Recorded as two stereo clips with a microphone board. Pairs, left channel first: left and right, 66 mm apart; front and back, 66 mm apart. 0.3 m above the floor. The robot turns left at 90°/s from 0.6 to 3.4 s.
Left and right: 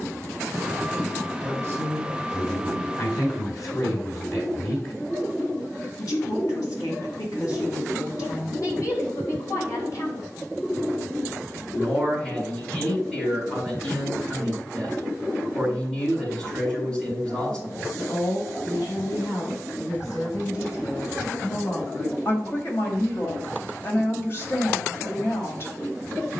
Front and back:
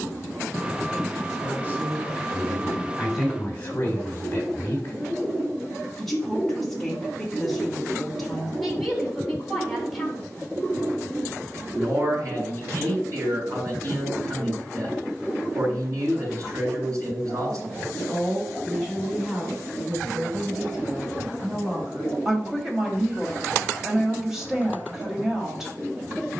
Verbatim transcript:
I think my thrill was a bit weak. Did you want to escape it because you were content? They really would be quite out of count. Nor had any fear of an incoming death, for he knew that his treasure was inexhaustible. Oh, usually have it. I'm quick at my heel, and I understand cutting out.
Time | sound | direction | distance
1.4 | a man speaking | 95° right | 3 m
3.0 | a man speaking | 100° left | 3.5 m
6.0 | a woman speaking | 85° left | 2.5 m
8.6 | a woman speaking | 90° left | 3 m
11.8 | a man speaking | 170° left | 4 m
18.0 | a woman speaking | 85° left | 3.5 m
22.2 | a woman speaking | 100° left | 1.6 m